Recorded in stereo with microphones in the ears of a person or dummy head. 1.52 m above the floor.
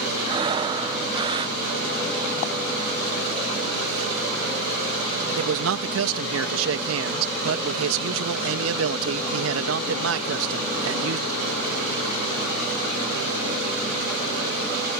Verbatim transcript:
It was not the custom here to shake hands, but with his usual amiability, he had adopted my custom and used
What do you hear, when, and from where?
0.3 s breathing: 25° right (ahead or behind)
5.4 s a man speaking: 80° right